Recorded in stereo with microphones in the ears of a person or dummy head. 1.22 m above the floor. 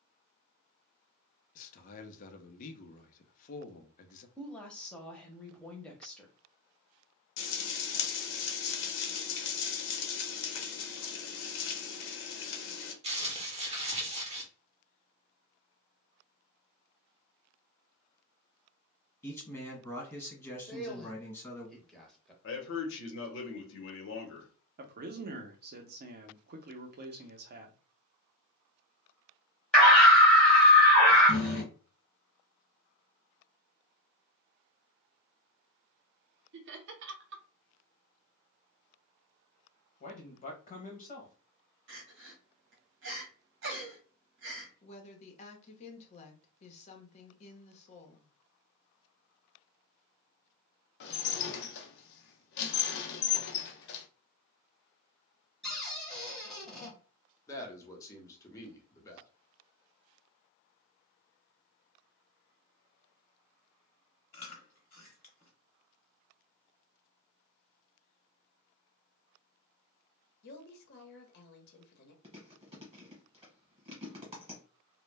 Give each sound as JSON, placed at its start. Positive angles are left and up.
{"t": 1.6, "sound": "a man speaking", "side_deg": 45, "distance_m": 0.6}
{"t": 4.4, "sound": "a woman speaking", "side_deg": 5, "distance_m": 0.6}
{"t": 7.4, "sound": "frying", "side_deg": 65, "distance_m": 0.8}
{"t": 13.0, "sound": "crumpling", "side_deg": -30, "distance_m": 0.7}
{"t": 19.2, "sound": "a man speaking", "side_deg": 20, "distance_m": 1.4}
{"t": 20.7, "sound": "a man speaking", "side_deg": 5, "distance_m": 0.9}
{"t": 22.4, "sound": "a man speaking", "side_deg": 65, "distance_m": 0.9}
{"t": 24.8, "sound": "a man speaking", "side_deg": -50, "distance_m": 0.5}
{"t": 29.7, "sound": "a scream", "side_deg": 10, "distance_m": 1.3}
{"t": 36.5, "sound": "laughter", "side_deg": -60, "distance_m": 0.7}
{"t": 40.0, "sound": "a man speaking", "side_deg": 40, "distance_m": 0.6}
{"t": 41.9, "sound": "crying", "side_deg": -55, "distance_m": 0.9}
{"t": 44.8, "sound": "a woman speaking", "side_deg": 40, "distance_m": 0.8}
{"t": 51.0, "sound": "dishes clattering", "side_deg": 60, "distance_m": 0.6}
{"t": 55.6, "sound": "a cupboard door", "side_deg": 5, "distance_m": 0.8}
{"t": 57.5, "sound": "a man speaking", "side_deg": 20, "distance_m": 0.8}
{"t": 64.3, "sound": "chewing", "side_deg": 15, "distance_m": 1.3}
{"t": 70.4, "sound": "a woman speaking", "side_deg": 55, "distance_m": 0.8}
{"t": 72.2, "sound": "chewing", "side_deg": -30, "distance_m": 1.0}